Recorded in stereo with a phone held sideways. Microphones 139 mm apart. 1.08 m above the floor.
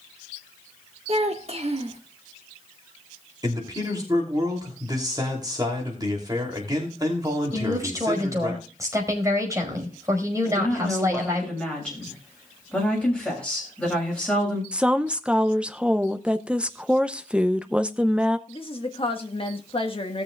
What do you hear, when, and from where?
1.1 s a child speaking: 45° right (ahead or behind), 1.6 m
3.4 s a man speaking: 30° right (ahead or behind), 3 m
7.5 s a woman speaking: 25° right (ahead or behind), 5 m
10.4 s a woman speaking: 10° left (ahead or behind), 7 m
14.7 s a woman speaking: 10° right (ahead or behind), 0.6 m
18.5 s a woman speaking: 40° left (ahead or behind), 1.5 m